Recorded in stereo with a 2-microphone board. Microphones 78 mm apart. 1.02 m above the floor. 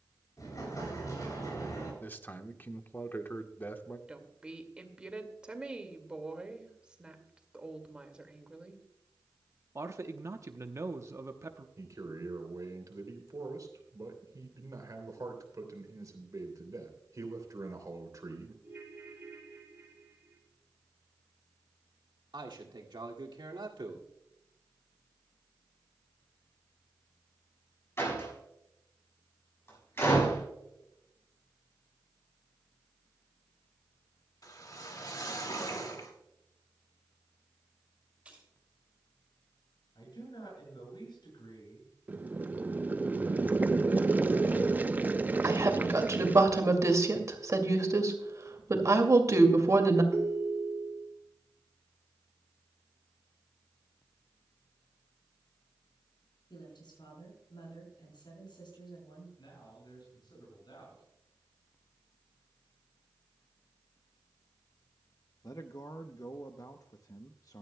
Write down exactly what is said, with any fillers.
This time the king plotted her death by. Don't be impudent to me, boy, snapped the old miser angrily. Arthur Ignatyevna knows of a pepper. He carried her away into the deep forest, but he did not have the heart to put an innocent babe to death. He left her in a hollow tree. I should take jolly good care not to. I do not in the least agree. I haven't got to the bottom of this yet, said Eustace, but I will do before the night. He left his father, mother, and seven sisters and one. Now there's considerable doubt. Let a guard go about with him.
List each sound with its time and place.
0.4 s an explosion: 45° left (ahead or behind), 7 m
2.0 s a man speaking: 25° left (ahead or behind), 1.0 m
4.1 s a woman speaking: 15° right (ahead or behind), 1.9 m
9.8 s a man speaking: 40° right (ahead or behind), 0.7 m
11.8 s a man speaking: 45° right (ahead or behind), 3 m
18.6 s a ringtone: 25° right (ahead or behind), 5 m
22.3 s a man speaking: 85° right, 2 m
28.0 s a door slam: 35° left (ahead or behind), 7 m
34.4 s a whoosh: 55° left (ahead or behind), 2 m
38.2 s keys jangling: 15° right (ahead or behind), 5 m
40.0 s a man speaking: 70° left (ahead or behind), 7 m
42.1 s boiling: 20° right (ahead or behind), 0.5 m
45.4 s a woman speaking: 45° right (ahead or behind), 2 m
50.1 s a ringtone: 40° right (ahead or behind), 1.4 m
56.5 s a woman speaking: 75° left (ahead or behind), 7.5 m
59.4 s a man speaking: 65° left (ahead or behind), 6.5 m
65.4 s a man speaking: 50° left (ahead or behind), 0.7 m